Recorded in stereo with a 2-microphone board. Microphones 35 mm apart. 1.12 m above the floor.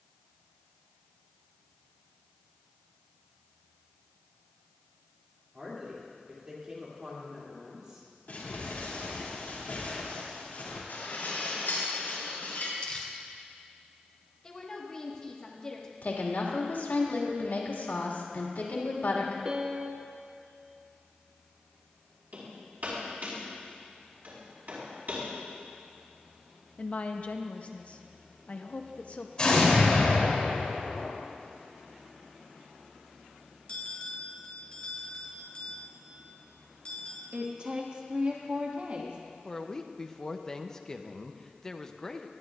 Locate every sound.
5.5 s a woman speaking: 25° right (ahead or behind), 3 m
8.3 s crumpling: 55° left (ahead or behind), 3 m
10.9 s dishes clattering: 65° left (ahead or behind), 3.5 m
12.8 s crumpling: 40° left (ahead or behind), 2.0 m
14.4 s a woman speaking: 20° left (ahead or behind), 1.6 m
16.0 s a woman speaking: 65° left (ahead or behind), 2 m
19.4 s a piano: 25° right (ahead or behind), 0.7 m
22.3 s hammering: 65° right (ahead or behind), 4.5 m
26.8 s a woman speaking: 40° left (ahead or behind), 0.7 m
29.4 s an explosion: 25° left (ahead or behind), 3 m
33.7 s a bell: 30° left (ahead or behind), 2 m
37.3 s a woman speaking: 40° right (ahead or behind), 1.7 m
39.5 s a woman speaking: 15° left (ahead or behind), 0.6 m